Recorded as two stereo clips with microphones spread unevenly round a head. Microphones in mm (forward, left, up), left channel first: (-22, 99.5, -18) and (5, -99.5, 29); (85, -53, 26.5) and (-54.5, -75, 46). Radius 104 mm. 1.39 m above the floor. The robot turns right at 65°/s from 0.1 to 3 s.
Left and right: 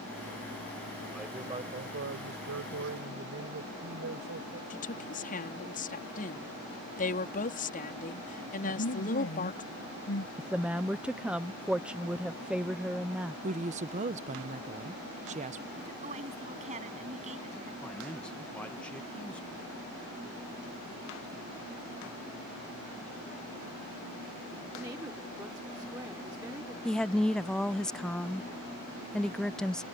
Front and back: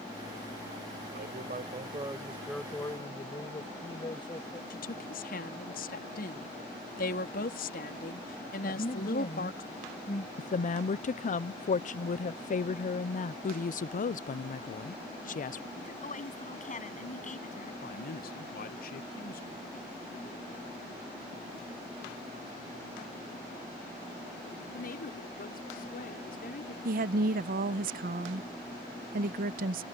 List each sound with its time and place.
1.1 s a man speaking: 170° right; by 4.6 s 50° right
4.7 s a woman speaking: 45° left
8.6 s a woman speaking: 65° left
10.4 s a woman speaking: 10° left
13.4 s a woman speaking: 25° right
15.8 s a woman speaking: 25° right
17.8 s a man speaking: 15° left
24.7 s a woman speaking: 5° right
26.9 s a woman speaking: 170° right